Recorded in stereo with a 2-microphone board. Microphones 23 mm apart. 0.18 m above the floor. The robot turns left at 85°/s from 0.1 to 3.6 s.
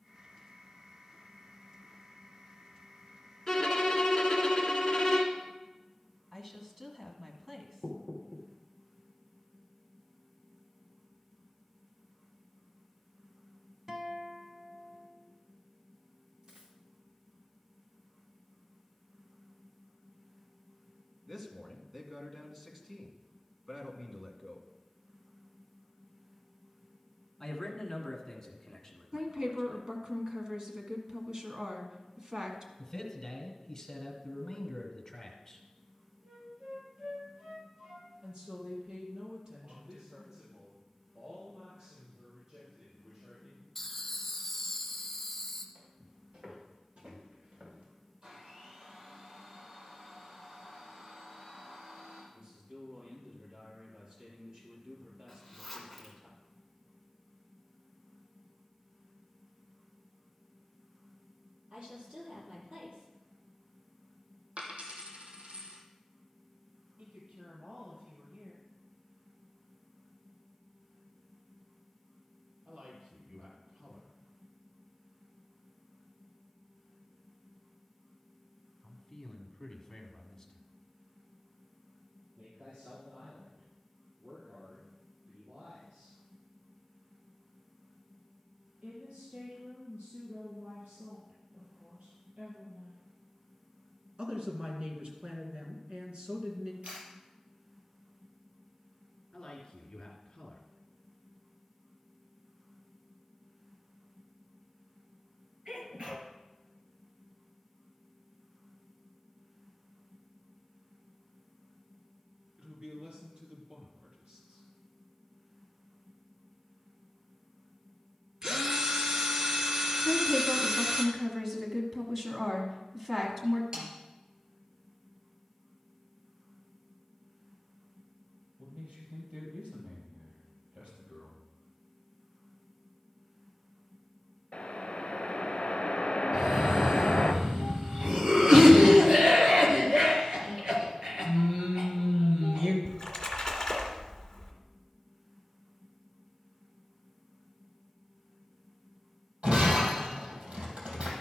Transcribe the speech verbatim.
I shall still have my place. This morning, they've got her down to sixteen, but I don't mean to let go. I have written a number of things in connection with plain paper or buckram covers if a good publisher are, in fact. The fifth day, he set up the remainder of the tracks. And so they paid no attention. On this principle, all maxims are rejected which are in. Missus Gilroy ended her diary by stating that she would do her best to get to the top. I shall still have my place. He could cure them all if he were here. I like you. You have color. I'm feeling pretty fair by this time. Make thyself an island. Work hard. Be wise. In the stateroom, pseudo-wife salt. Everyone. Others of my neighbors planted them, and so did Nick. I like you. You have color. It will be a lesson to the Bonapartists. Paper and buckram covers that a good publisher are, in fact, more. What makes you think there is a man there? Just a girl. mm, you.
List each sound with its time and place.
3.5 s a violin: 20° left (ahead or behind), 1.8 m; by 5.4 s 30° left (ahead or behind), 1.8 m
6.3 s a woman speaking: 5° right (ahead or behind), 1.3 m
7.8 s knocking: 20° left (ahead or behind), 1.6 m
13.9 s a guitar: 20° right (ahead or behind), 1.0 m
16.4 s a dropped coin: 30° right (ahead or behind), 4.5 m
21.3 s a man speaking: 5° right (ahead or behind), 1.6 m
27.4 s a man speaking: 20° left (ahead or behind), 1.7 m
29.1 s a woman speaking: 40° right (ahead or behind), 1.4 m
32.8 s a man speaking: 10° left (ahead or behind), 1.4 m
36.2 s a flute: 40° right (ahead or behind), 4.5 m
38.2 s a woman speaking: 35° right (ahead or behind), 4 m
39.6 s a man speaking: 25° right (ahead or behind), 5 m
43.8 s laughter: 10° left (ahead or behind), 1.3 m
45.8 s footsteps: 45° right (ahead or behind), 5 m; by 48.1 s 70° right (ahead or behind), 3.5 m
48.2 s a blender: 30° right (ahead or behind), 5.5 m
52.3 s a man speaking: 30° right (ahead or behind), 4.5 m
55.3 s a zipper: centre (ahead or behind), 2 m
61.7 s a woman speaking: 40° right (ahead or behind), 5.5 m
64.6 s a dropped coin: 70° right (ahead or behind), 1.9 m
67.0 s a woman speaking: 70° right (ahead or behind), 3.5 m
72.7 s a man speaking: 50° right (ahead or behind), 5 m
78.8 s a man speaking: 20° left (ahead or behind), 1.4 m
82.4 s a man speaking: 60° right (ahead or behind), 4.5 m
88.8 s a woman speaking: 40° right (ahead or behind), 4.5 m
94.2 s a woman speaking: 50° right (ahead or behind), 2.5 m
96.8 s a camera shutter: 60° right (ahead or behind), 4.5 m
99.3 s a man speaking: 45° left (ahead or behind), 2.5 m
105.7 s a sneeze: 45° right (ahead or behind), 3.5 m
112.6 s a man speaking: 45° right (ahead or behind), 3 m
118.4 s a drill: 35° right (ahead or behind), 1.3 m
120.0 s a woman speaking: 20° right (ahead or behind), 1.2 m
123.7 s a snare drum: 25° right (ahead or behind), 3 m
128.6 s a man speaking: 65° right (ahead or behind), 4.5 m
134.5 s a whoosh: 70° left (ahead or behind), 0.9 m
136.3 s a cough: 35° right (ahead or behind), 3 m
142.8 s a splash: 25° left (ahead or behind), 2.5 m
149.4 s breaking glass: 80° right, 3 m